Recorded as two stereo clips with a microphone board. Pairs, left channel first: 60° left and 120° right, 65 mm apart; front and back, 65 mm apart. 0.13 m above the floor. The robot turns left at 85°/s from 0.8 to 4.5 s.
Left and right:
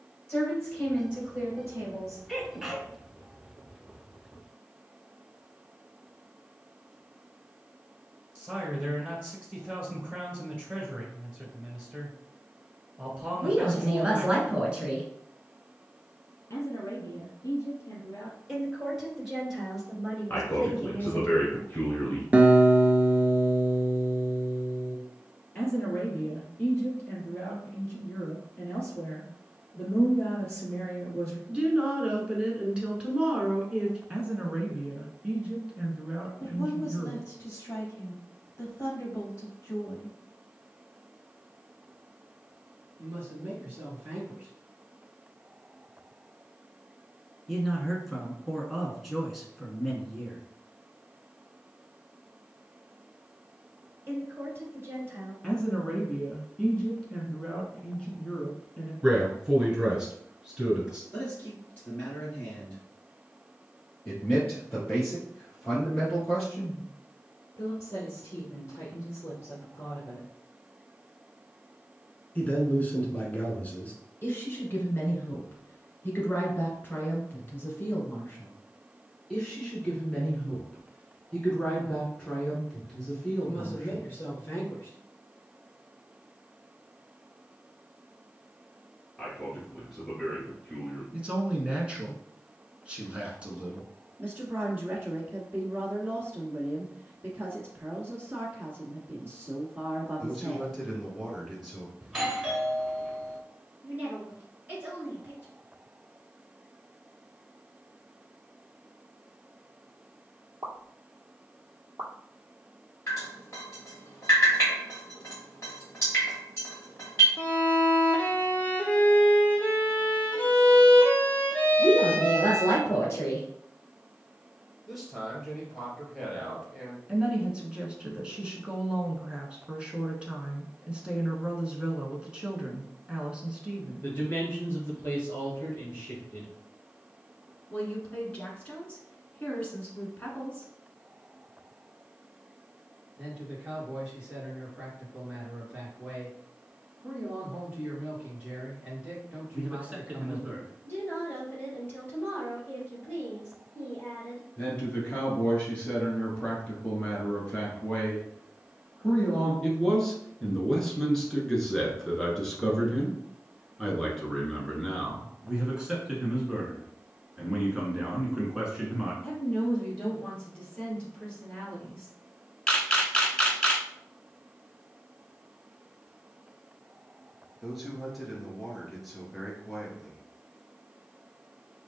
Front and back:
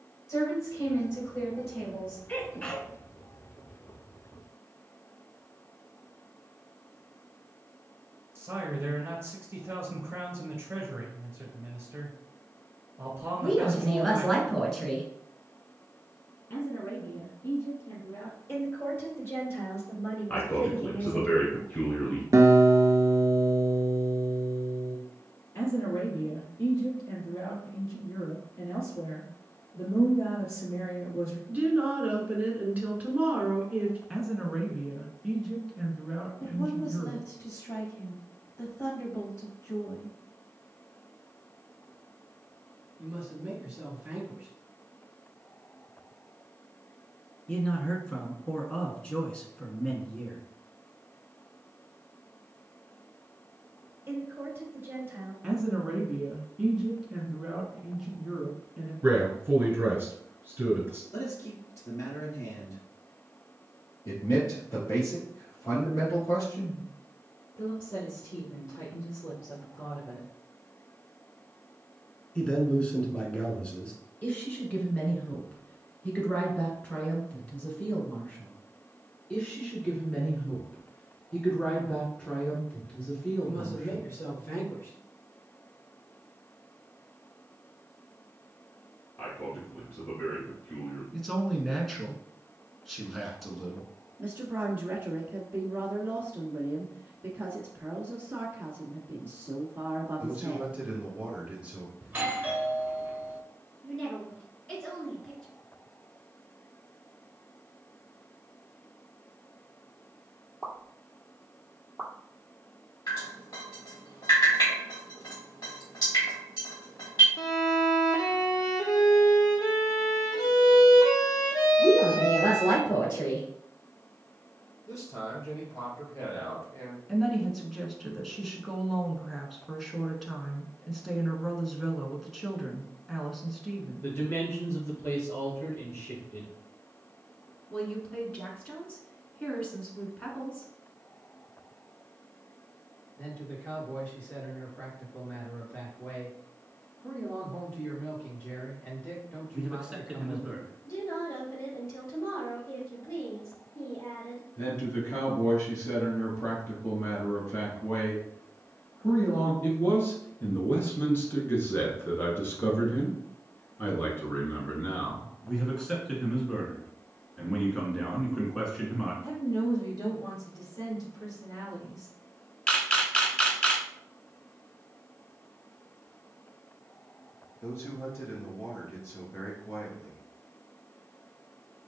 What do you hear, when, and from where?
0.3 s a woman speaking: 25° right, 2.5 m; by 2.2 s 140° right, 2.5 m
2.3 s a sneeze: 10° right, 1.2 m; by 2.9 s 65° right, 1.2 m
8.3 s a man speaking: 170° right, 1.7 m
13.4 s a woman speaking: 75° right, 1.2 m
16.5 s a woman speaking: 35° left, 2.5 m
18.5 s a woman speaking: 35° right, 2 m
20.3 s a man speaking: 30° left, 1.3 m
22.3 s a guitar: 175° left, 0.7 m
25.6 s a woman speaking: straight ahead, 2.5 m
31.5 s a woman speaking: 170° right, 1.4 m
34.1 s a woman speaking: 90° right, 1.1 m
36.4 s a woman speaking: 25° left, 2.5 m
43.0 s a man speaking: 120° right, 1.8 m
47.5 s a man speaking: 30° right, 1.1 m
54.1 s a woman speaking: 145° right, 1.5 m
55.4 s a woman speaking: 115° left, 1.7 m
59.0 s a man speaking: 170° left, 1.9 m
61.1 s a man speaking: straight ahead, 2.5 m
64.0 s a man speaking: straight ahead, 2.5 m
67.6 s a woman speaking: 15° left, 2 m
72.3 s a man speaking: 45° left, 1.1 m
74.2 s a woman speaking: 35° left, 1.8 m
79.3 s a woman speaking: 5° left, 1.7 m
83.4 s a man speaking: 15° left, 2.0 m
89.2 s a man speaking: 25° right, 1.8 m
91.1 s a man speaking: 85° right, 1.1 m
94.2 s a woman speaking: 145° right, 1.2 m
100.2 s a man speaking: 170° left, 1.3 m
102.0 s a doorbell: 170° left, 1.6 m
103.8 s a woman speaking: 75° right, 2 m
110.6 s a pop: 100° right, 1.4 m
113.1 s dripping: 10° left, 2.5 m
117.4 s a violin: 5° right, 0.7 m
121.8 s a woman speaking: 15° left, 2.5 m
124.9 s a man speaking: 25° right, 2 m
127.1 s a woman speaking: 85° right, 1.0 m
134.0 s a man speaking: 15° left, 2.5 m
137.7 s a woman speaking: 25° left, 1.3 m
143.2 s a man speaking: 55° right, 1.8 m
149.5 s a man speaking: 125° right, 1.1 m
150.8 s a woman speaking: 10° left, 2.5 m
154.6 s a man speaking: 5° right, 2 m
159.6 s a man speaking: 20° right, 1.3 m
165.4 s a man speaking: 65° right, 1.1 m
169.2 s a woman speaking: 10° right, 2.5 m
172.7 s a camera shutter: 25° left, 0.8 m
177.6 s a man speaking: 30° right, 1.9 m